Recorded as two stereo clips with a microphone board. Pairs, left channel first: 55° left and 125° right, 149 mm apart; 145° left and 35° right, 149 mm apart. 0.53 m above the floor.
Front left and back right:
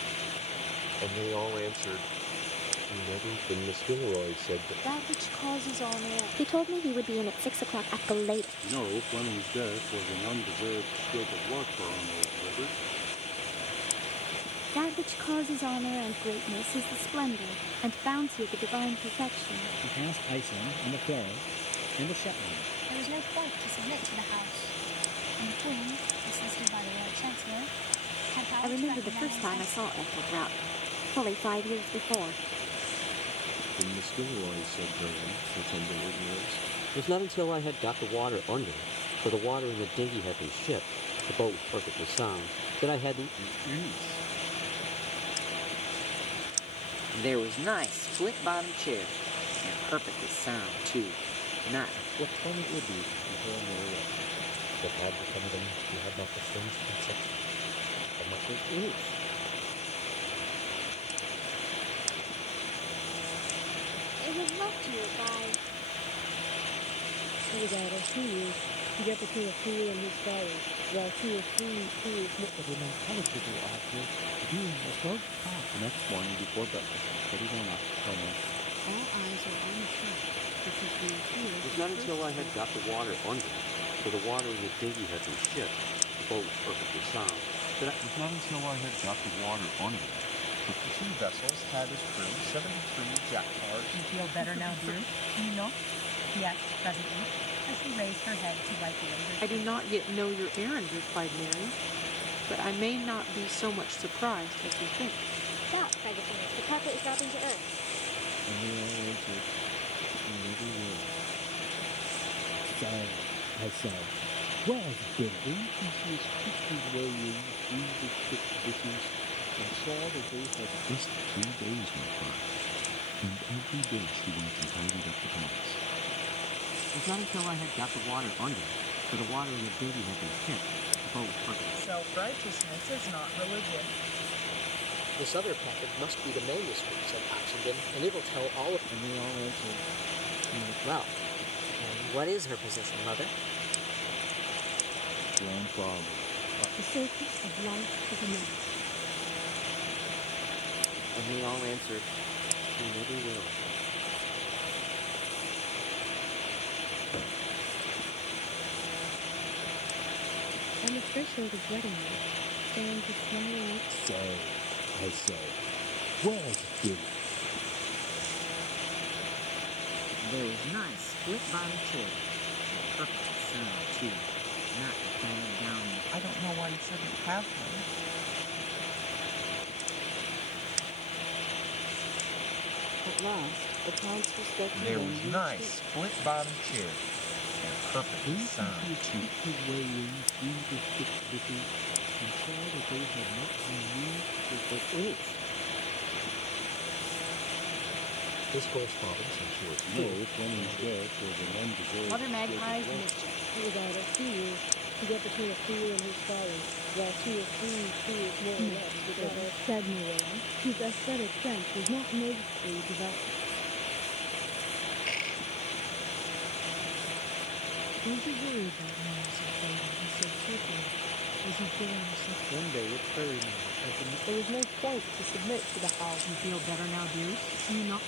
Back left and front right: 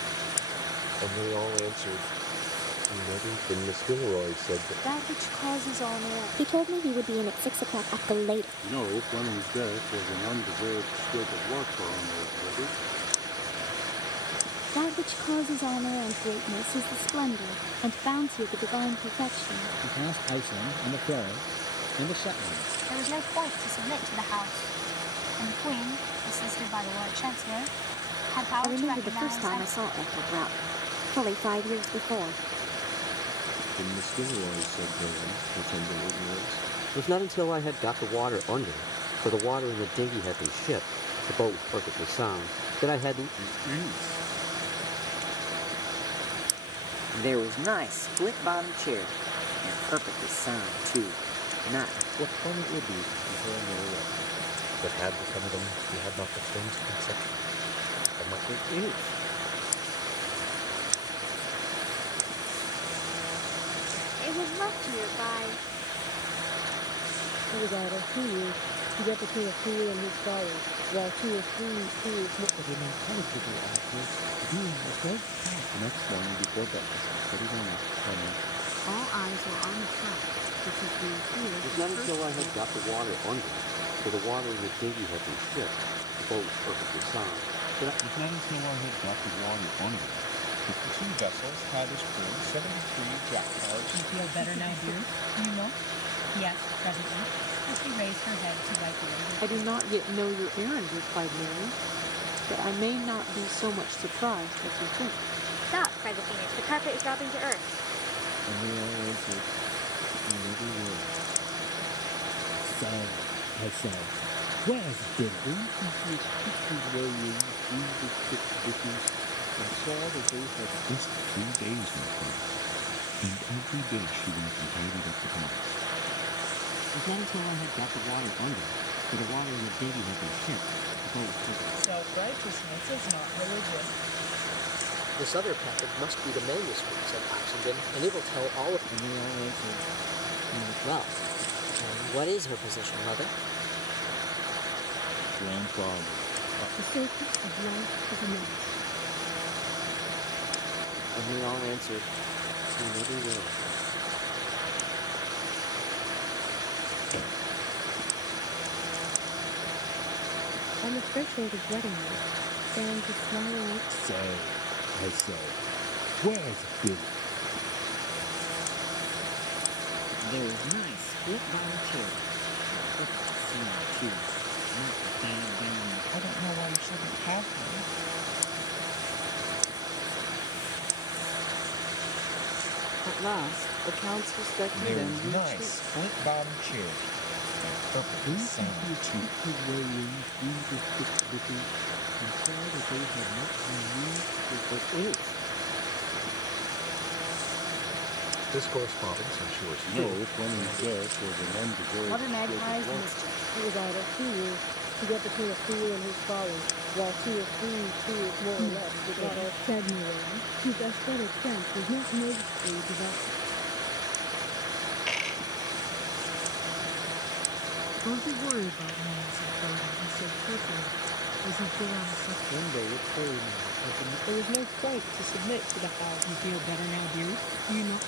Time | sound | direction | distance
1.0 | a man speaking | 45° right | ?
3.5 | a man speaking | 90° right | ?
4.8 | a woman speaking | 95° left | ?
6.4 | a woman speaking | 25° right | ?
8.6 | a man speaking | 120° left | ?
14.8 | a woman speaking | 170° left | ?
19.8 | a man speaking | 90° left | ?
22.9 | a woman speaking | 130° right | ?
28.6 | a woman speaking | 5° left | ?
33.8 | a man speaking | 175° right | ?
37.0 | a man speaking | 90° left | ?
43.4 | a man speaking | 50° left | ?
47.1 | a man speaking | 50° right | ?
52.2 | a man speaking | 95° left | ?
54.8 | a man speaking | 60° left | ?
58.5 | a man speaking | 105° left | ?
64.2 | a woman speaking | 135° right | ?
67.5 | a woman speaking | 85° left | ?
72.6 | a man speaking | 150° left | ?
75.7 | a man speaking | 130° left | ?
78.8 | a woman speaking | 145° right | ?
81.6 | a man speaking | 25° right | ?
88.0 | a man speaking | 150° left | ?
90.8 | a man speaking | 65° right | ?
93.9 | a woman speaking | 130° left | ?
99.4 | a woman speaking | 35° right | ?
105.7 | a woman speaking | 65° left | ?
108.5 | a man speaking | 105° right | ?
112.7 | a man speaking | 175° left | ?
115.4 | a man speaking | 105° left | ?
120.9 | a man speaking | 110° left | ?
126.9 | a man speaking | 160° left | ?
131.8 | a woman speaking | 120° left | ?
135.2 | a man speaking | 80° right | ?
138.9 | a man speaking | 170° left | ?
140.8 | a man speaking | 170° left | ?
145.4 | a man speaking | 105° left | ?
146.8 | a woman speaking | 130° left | ?
151.2 | a man speaking | 120° left | ?
157.1 | a thud | 105° left | ?
160.8 | a woman speaking | 70° left | ?
163.9 | a man speaking | 110° left | ?
170.2 | a man speaking | 170° left | ?
176.1 | a woman speaking | 165° left | ?
183.1 | a woman speaking | 125° right | ?
184.7 | a man speaking | 140° left | ?
188.2 | a man speaking | 115° left | ?
194.7 | a man speaking | 105° left | ?
198.5 | a man speaking | 50° left | ?
199.9 | a man speaking | 65° left | ?
202.1 | a woman speaking | 130° left | ?
203.6 | a woman speaking | 75° left | ?
208.6 | a woman speaking | 150° left | ?
215.1 | a dropped coin | 60° left | ?
218.0 | a woman speaking | 75° left | ?
222.5 | a man speaking | 135° left | ?
224.3 | a woman speaking | 130° left | ?
226.2 | a woman speaking | 170° left | ?